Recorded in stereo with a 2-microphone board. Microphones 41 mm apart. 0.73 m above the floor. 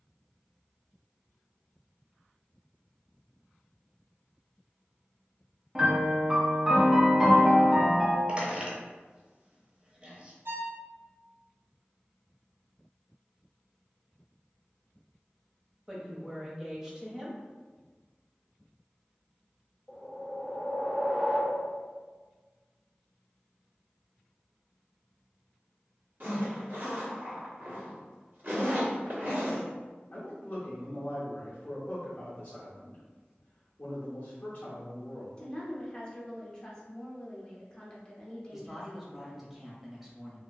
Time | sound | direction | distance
5.8 | a piano | 20° right (ahead or behind) | 0.6 m
8.3 | a squeak | 25° right (ahead or behind) | 0.8 m
10.4 | a violin | 85° right | 0.5 m
15.9 | a woman speaking | 15° right (ahead or behind) | 0.7 m
19.9 | a whoosh | 5° right (ahead or behind) | 0.7 m
26.2 | a zipper | 45° right (ahead or behind) | 1.2 m
30.1 | a man speaking | 40° left (ahead or behind) | 0.6 m
35.4 | a woman speaking | 20° left (ahead or behind) | 0.7 m
38.5 | a man speaking | 5° right (ahead or behind) | 0.5 m